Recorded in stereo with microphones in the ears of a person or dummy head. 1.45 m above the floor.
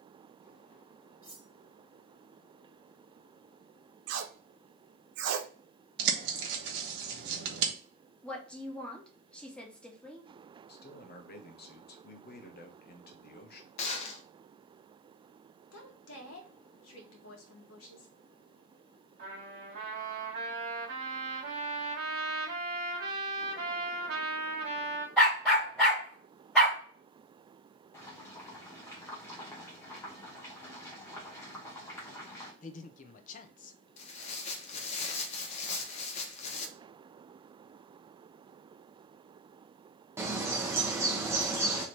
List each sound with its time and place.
1.2 s cutlery clinking: 25° left (ahead or behind), 1.4 m
4.1 s tape being pulled: 75° right (ahead or behind), 0.6 m
6.0 s a bird: 60° right (ahead or behind), 0.9 m
8.2 s a woman speaking: 10° left (ahead or behind), 1.0 m
10.7 s a man speaking: 50° left (ahead or behind), 0.7 m
13.8 s a gunshot: 40° left (ahead or behind), 0.7 m
15.7 s a woman speaking: 80° left, 1.1 m
19.2 s a trumpet: 55° right (ahead or behind), 1.5 m
25.2 s a dog barking: centre (ahead or behind), 1.8 m
27.9 s boiling: 10° left (ahead or behind), 1.1 m
32.6 s a man speaking: 50° left (ahead or behind), 0.5 m
34.0 s tearing paper: 40° left (ahead or behind), 0.7 m
40.2 s a bird: 15° right (ahead or behind), 0.8 m